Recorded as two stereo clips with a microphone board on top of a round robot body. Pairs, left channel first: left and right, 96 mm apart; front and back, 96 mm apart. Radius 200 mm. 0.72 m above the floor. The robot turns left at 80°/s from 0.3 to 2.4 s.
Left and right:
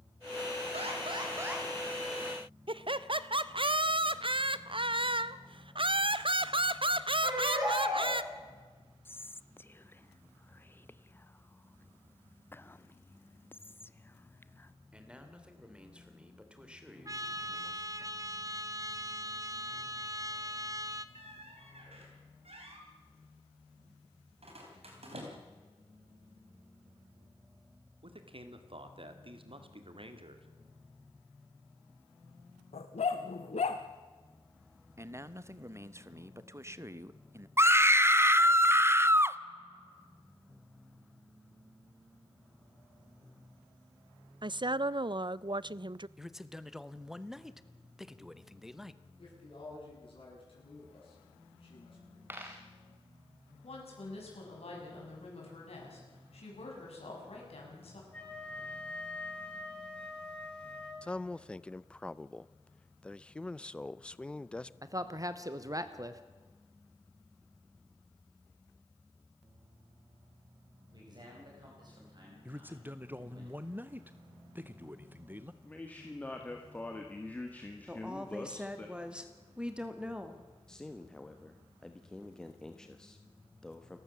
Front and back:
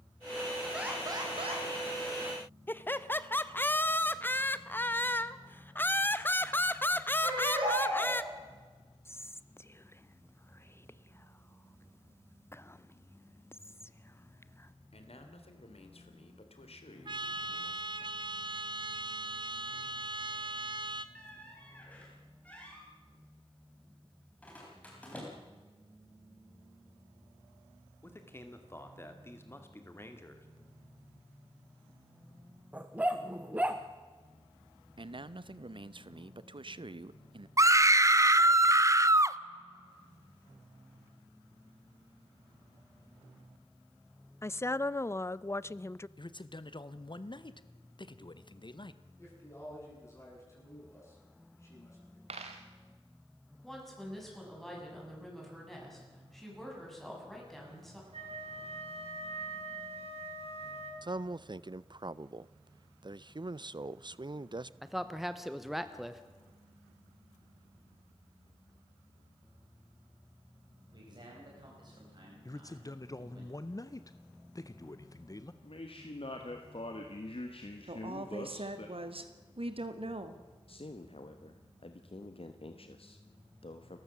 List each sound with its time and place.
0.7 s an alarm: 100° right, 3.5 m; by 1.6 s 170° right, 3.5 m
2.7 s laughter: 70° right, 1.1 m
7.2 s a baby crying: 145° right, 5.5 m
9.1 s whispering: 40° left, 1.1 m
14.9 s a man speaking: 10° right, 3 m
17.1 s a trumpet: 145° right, 1.0 m
21.1 s a squeak: 75° right, 4 m
28.0 s a man speaking: 65° right, 2.5 m
32.7 s a dog barking: 105° left, 0.5 m
35.0 s a man speaking: 150° right, 0.9 m
37.6 s a scream: 140° right, 0.8 m
44.4 s a woman speaking: 60° right, 0.5 m
46.2 s a man speaking: 5° right, 1.3 m
49.2 s a man speaking: 60° left, 9.5 m
52.3 s a dropped coin: 160° right, 0.7 m
53.6 s a woman speaking: 90° left, 7 m
58.1 s a flute: 170° left, 5.5 m
61.0 s a man speaking: 165° left, 0.7 m
64.8 s a man speaking: 95° right, 1.2 m
70.9 s a man speaking: 135° right, 4.5 m
72.5 s a man speaking: 30° right, 0.9 m
75.6 s a man speaking: 15° left, 1.9 m
77.9 s a woman speaking: 170° right, 2 m
80.7 s a man speaking: 5° left, 1.3 m